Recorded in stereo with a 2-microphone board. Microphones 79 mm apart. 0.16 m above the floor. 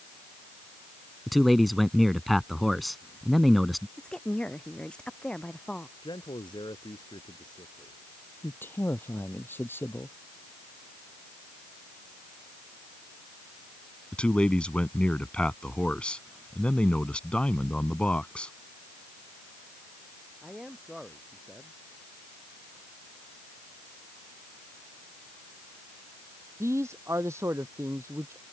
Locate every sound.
1.3 s a man speaking: centre (ahead or behind)
4.0 s a woman speaking: 10° left (ahead or behind)
6.0 s a man speaking: 70° left (ahead or behind)
8.4 s a man speaking: 30° left (ahead or behind)
14.1 s a man speaking: 15° left (ahead or behind)
20.4 s a man speaking: centre (ahead or behind)
26.6 s a man speaking: 35° right (ahead or behind)